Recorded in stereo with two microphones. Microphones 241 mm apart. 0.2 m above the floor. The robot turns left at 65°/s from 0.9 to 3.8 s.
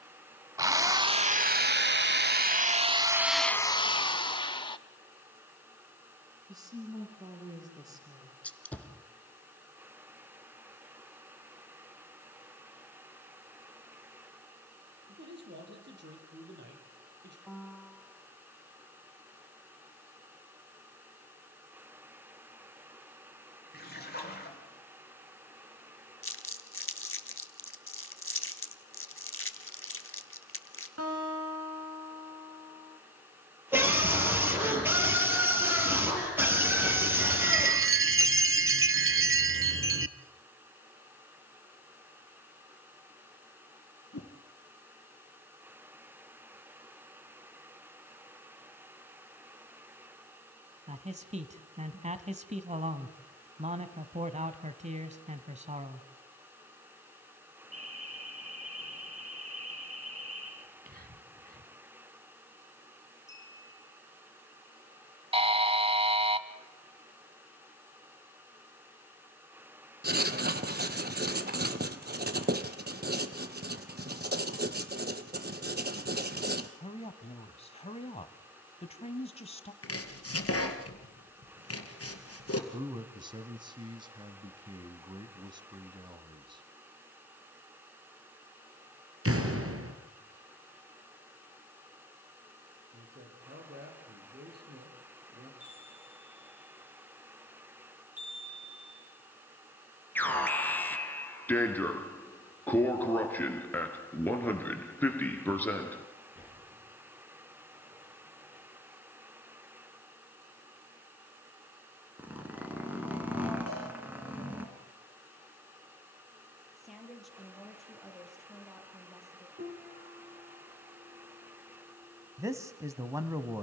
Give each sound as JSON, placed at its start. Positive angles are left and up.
{"t": 0.6, "sound": "a drill", "azimuth_deg": -20, "distance_m": 0.6}
{"t": 6.5, "sound": "a woman speaking", "side_deg": -15, "distance_m": 4.5}
{"t": 8.4, "sound": "a gunshot", "side_deg": 5, "distance_m": 1.0}
{"t": 15.1, "sound": "a man speaking", "side_deg": -45, "distance_m": 5.0}
{"t": 17.5, "sound": "a piano", "side_deg": 0, "distance_m": 1.2}
{"t": 23.7, "sound": "a splash", "side_deg": 40, "distance_m": 2.5}
{"t": 26.2, "sound": "crumpling", "side_deg": 60, "distance_m": 1.2}
{"t": 31.0, "sound": "a guitar", "side_deg": -80, "distance_m": 5.0}
{"t": 33.7, "sound": "a scream", "side_deg": -10, "distance_m": 5.0}
{"t": 37.2, "sound": "a chime", "side_deg": -60, "distance_m": 0.6}
{"t": 44.1, "sound": "a whoosh", "side_deg": 80, "distance_m": 2.0}
{"t": 50.9, "sound": "a man speaking", "side_deg": -30, "distance_m": 1.2}
{"t": 57.7, "sound": "an alarm", "side_deg": -75, "distance_m": 6.0}
{"t": 60.6, "sound": "whispering", "side_deg": -40, "distance_m": 1.6}
{"t": 63.3, "sound": "a clink", "side_deg": 15, "distance_m": 6.0}
{"t": 65.3, "sound": "a buzzer", "side_deg": -25, "distance_m": 0.9}
{"t": 70.0, "sound": "writing", "side_deg": -40, "distance_m": 1.0}
{"t": 76.8, "sound": "a woman speaking", "side_deg": 25, "distance_m": 1.3}
{"t": 79.8, "sound": "chopping", "side_deg": 75, "distance_m": 2.0}
{"t": 82.7, "sound": "a man speaking", "side_deg": -20, "distance_m": 1.2}
{"t": 89.2, "sound": "an explosion", "side_deg": -65, "distance_m": 2.5}
{"t": 92.9, "sound": "a man speaking", "side_deg": -40, "distance_m": 5.0}
{"t": 95.6, "sound": "a chime", "side_deg": -30, "distance_m": 4.5}
{"t": 100.2, "sound": "an alarm", "side_deg": 5, "distance_m": 1.8}
{"t": 106.3, "sound": "a sliding door", "side_deg": -10, "distance_m": 9.0}
{"t": 112.2, "sound": "a zipper", "side_deg": -5, "distance_m": 2.0}
{"t": 113.7, "sound": "a cowbell", "side_deg": -70, "distance_m": 9.0}
{"t": 116.8, "sound": "a woman speaking", "side_deg": 0, "distance_m": 4.0}
{"t": 119.6, "sound": "a piano", "side_deg": -40, "distance_m": 2.5}
{"t": 122.4, "sound": "a man speaking", "side_deg": -10, "distance_m": 1.1}